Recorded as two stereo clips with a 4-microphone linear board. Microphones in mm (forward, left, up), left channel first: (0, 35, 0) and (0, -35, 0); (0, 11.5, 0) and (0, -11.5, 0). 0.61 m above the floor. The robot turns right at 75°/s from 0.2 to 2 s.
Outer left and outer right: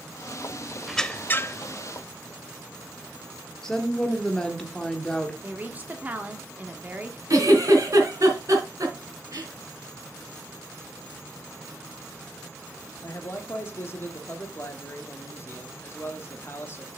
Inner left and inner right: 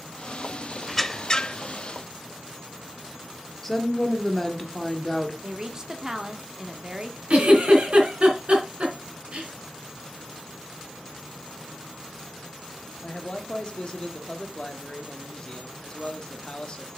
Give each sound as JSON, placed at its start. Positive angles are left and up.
{"t": 0.9, "sound": "a squeak", "side_deg": 0, "distance_m": 0.5}
{"t": 3.6, "sound": "a woman speaking", "side_deg": 10, "distance_m": 1.3}
{"t": 5.4, "sound": "a woman speaking", "side_deg": -25, "distance_m": 1.3}
{"t": 7.3, "sound": "a giggle", "side_deg": -50, "distance_m": 3.5}
{"t": 13.0, "sound": "a man speaking", "side_deg": 40, "distance_m": 1.4}